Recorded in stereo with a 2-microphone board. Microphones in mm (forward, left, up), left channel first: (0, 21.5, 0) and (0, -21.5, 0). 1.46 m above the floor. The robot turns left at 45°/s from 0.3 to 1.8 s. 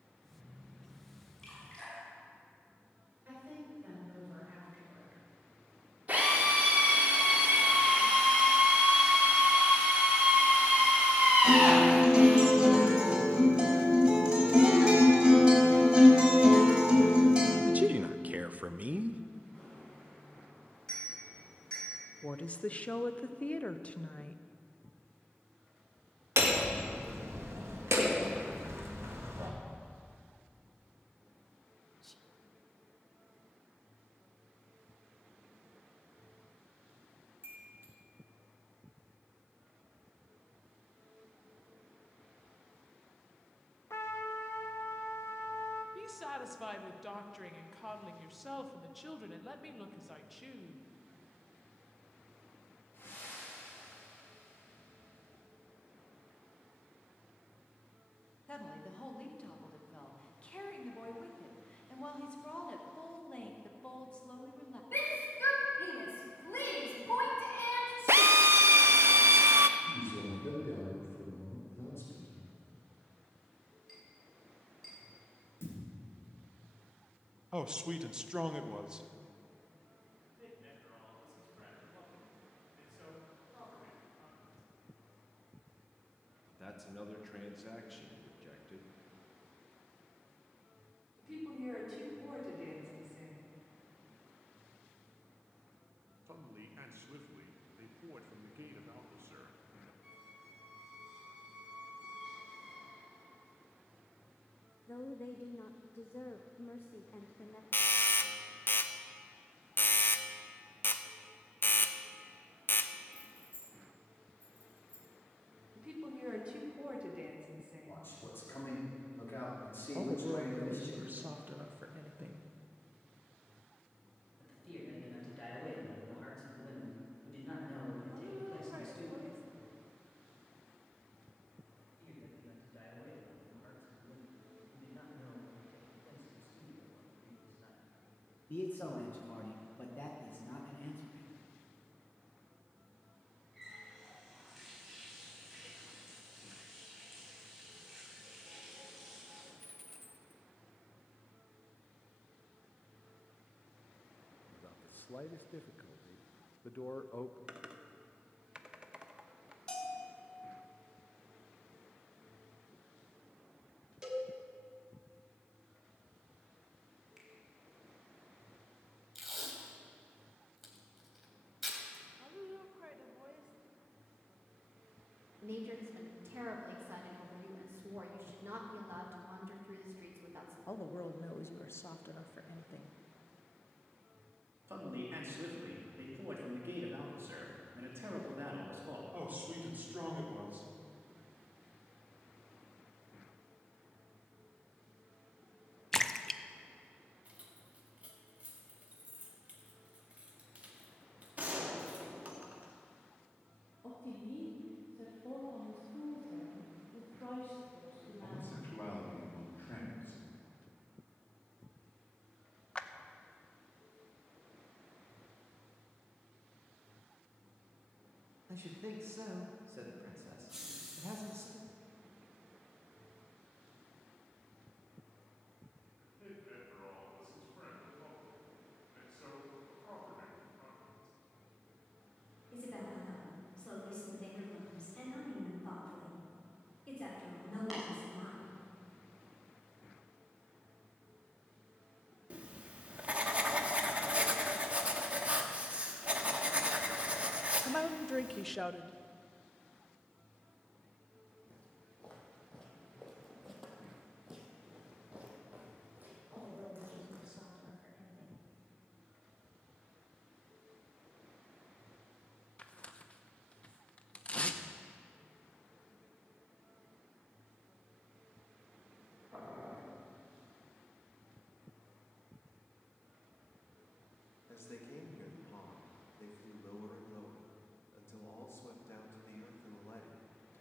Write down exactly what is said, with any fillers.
What is the show at the theater tonight? Be satisfied with doctoring and coddling yourself and the children, and let me look as I choose. Suddenly, the whole leaf toppled and fell, carrying the boy with him. And while he sprawled at full length, the bolt slowly relaxed. Mister Penis, please point and shoot! He's on the bed down for the moment. That's it. How sweet and strong it was. That's another transaction. People here are too poor to dance and sing. Funnily and swiftly, they poured from the gate of Althusser. Though they do not deserve mercy and benevolence. People here are too poor to dance and sing. Watch what's coming. Look out and see oh, which way it is. You're soft enough for anything. But the fear had begun to die away in the hearts of the women who did not know what had taken place in the studio. Fear had begun to die away in the hearts of the women who did not know what had taken place in the studio on the previous night. Be it so, Aunt Marty, but that is not an answer. Slightest difficulty, the door opened. Major has been terribly excited over you and swore you should not be allowed to wander through the streets without support. All the world knows you are soft enough for anything. Suddenly and swiftly, they poured from the gate of Althusser, and a terrible battle was fought. How sweet and strong it was. I should think so, said the princess. It hasn't slipped. It after all was his friend and uncle, and so property Isabella slowly smoothing her lips and eyeing them thoughtfully. It's after all no one's mine. Come out and drink, he shouted. As they came near the pond, they flew lower and lower, until all swept down to the earth in the light.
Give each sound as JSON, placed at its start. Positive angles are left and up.
{"t": 1.4, "sound": "dripping", "side_deg": 5, "distance_m": 6.0}
{"t": 3.2, "sound": "a woman speaking", "side_deg": -45, "distance_m": 5.5}
{"t": 6.1, "sound": "a drill", "side_deg": -35, "distance_m": 4.5}
{"t": 11.4, "sound": "a guitar", "side_deg": -20, "distance_m": 5.0}
{"t": 17.6, "sound": "a man speaking", "side_deg": -35, "distance_m": 0.5}
{"t": 19.5, "sound": "a bicycle bell", "side_deg": 15, "distance_m": 6.5}
{"t": 22.2, "sound": "a woman speaking", "side_deg": 30, "distance_m": 0.6}
{"t": 26.4, "sound": "hammering", "side_deg": -85, "distance_m": 1.8}
{"t": 32.0, "sound": "whispering", "side_deg": 5, "distance_m": 0.5}
{"t": 37.4, "sound": "a chime", "side_deg": -60, "distance_m": 2.0}
{"t": 43.9, "sound": "a trumpet", "side_deg": 80, "distance_m": 1.0}
{"t": 46.0, "sound": "a woman speaking", "side_deg": -5, "distance_m": 1.1}
{"t": 52.9, "sound": "breathing", "side_deg": 65, "distance_m": 3.5}
{"t": 58.5, "sound": "a woman speaking", "side_deg": 25, "distance_m": 1.8}
{"t": 64.9, "sound": "a shout", "side_deg": 70, "distance_m": 3.5}
{"t": 68.1, "sound": "a drill", "side_deg": -75, "distance_m": 0.6}
{"t": 69.8, "sound": "a man speaking", "side_deg": 75, "distance_m": 4.0}
{"t": 73.9, "sound": "a clink", "side_deg": 0, "distance_m": 5.5}
{"t": 75.6, "sound": "a thud", "side_deg": 70, "distance_m": 3.5}
{"t": 77.5, "sound": "a man speaking", "side_deg": -20, "distance_m": 0.8}
{"t": 80.2, "sound": "a man speaking", "side_deg": -10, "distance_m": 6.0}
{"t": 86.5, "sound": "a man speaking", "side_deg": 0, "distance_m": 1.1}
{"t": 91.2, "sound": "a woman speaking", "side_deg": -10, "distance_m": 4.5}
{"t": 96.3, "sound": "a man speaking", "side_deg": -75, "distance_m": 1.3}
{"t": 100.0, "sound": "a squeak", "side_deg": -15, "distance_m": 4.5}
{"t": 104.9, "sound": "a woman speaking", "side_deg": 55, "distance_m": 0.7}
{"t": 107.7, "sound": "a doorbell", "side_deg": 50, "distance_m": 0.6}
{"t": 113.1, "sound": "keys jangling", "side_deg": 35, "distance_m": 3.0}
{"t": 115.8, "sound": "a woman speaking", "side_deg": -25, "distance_m": 1.7}
{"t": 117.9, "sound": "a man speaking", "side_deg": 60, "distance_m": 3.5}
{"t": 119.9, "sound": "a woman speaking", "side_deg": -45, "distance_m": 0.9}
{"t": 124.4, "sound": "a man speaking", "side_deg": 10, "distance_m": 6.5}
{"t": 128.1, "sound": "a woman speaking", "side_deg": -80, "distance_m": 3.0}
{"t": 131.7, "sound": "a man speaking", "side_deg": 55, "distance_m": 5.0}
{"t": 138.5, "sound": "a man speaking", "side_deg": 50, "distance_m": 1.2}
{"t": 143.5, "sound": "a running tap", "side_deg": -5, "distance_m": 6.5}
{"t": 149.6, "sound": "a dropped coin", "side_deg": 5, "distance_m": 1.4}
{"t": 154.5, "sound": "a man speaking", "side_deg": 45, "distance_m": 0.6}
{"t": 157.5, "sound": "typing on a keyboard", "side_deg": -20, "distance_m": 0.7}
{"t": 159.7, "sound": "a bell", "side_deg": 25, "distance_m": 1.5}
{"t": 164.0, "sound": "a cowbell", "side_deg": -15, "distance_m": 2.5}
{"t": 167.2, "sound": "a finger snap", "side_deg": -5, "distance_m": 2.5}
{"t": 169.2, "sound": "tape being pulled", "side_deg": 0, "distance_m": 2.5}
{"t": 172.2, "sound": "a woman speaking", "side_deg": -20, "distance_m": 1.1}
{"t": 175.4, "sound": "a woman speaking", "side_deg": -65, "distance_m": 2.5}
{"t": 180.7, "sound": "a woman speaking", "side_deg": 70, "distance_m": 0.7}
{"t": 184.7, "sound": "a man speaking", "side_deg": -75, "distance_m": 2.5}
{"t": 189.1, "sound": "a man speaking", "side_deg": -40, "distance_m": 3.0}
{"t": 195.9, "sound": "a splash", "side_deg": 10, "distance_m": 0.5}
{"t": 197.2, "sound": "keys jangling", "side_deg": -30, "distance_m": 2.0}
{"t": 201.4, "sound": "a gunshot", "side_deg": -40, "distance_m": 1.9}
{"t": 203.8, "sound": "a woman speaking", "side_deg": 50, "distance_m": 2.5}
{"t": 208.2, "sound": "a man speaking", "side_deg": 55, "distance_m": 4.0}
{"t": 212.8, "sound": "a clap", "side_deg": 25, "distance_m": 0.7}
{"t": 218.5, "sound": "a man speaking", "side_deg": -85, "distance_m": 1.5}
{"t": 220.5, "sound": "laughter", "side_deg": -10, "distance_m": 3.0}
{"t": 226.0, "sound": "a man speaking", "side_deg": 25, "distance_m": 5.5}
{"t": 232.5, "sound": "a woman speaking", "side_deg": 25, "distance_m": 5.5}
{"t": 237.7, "sound": "tapping", "side_deg": -5, "distance_m": 5.5}
{"t": 242.3, "sound": "writing", "side_deg": -30, "distance_m": 1.0}
{"t": 247.6, "sound": "a woman speaking", "side_deg": 0, "distance_m": 0.6}
{"t": 251.5, "sound": "footsteps", "side_deg": 35, "distance_m": 3.5}
{"t": 256.3, "sound": "a woman speaking", "side_deg": -20, "distance_m": 5.5}
{"t": 262.6, "sound": "tearing paper", "side_deg": 30, "distance_m": 0.7}
{"t": 269.3, "sound": "boiling", "side_deg": -45, "distance_m": 2.5}
{"t": 274.5, "sound": "a man speaking", "side_deg": 75, "distance_m": 2.0}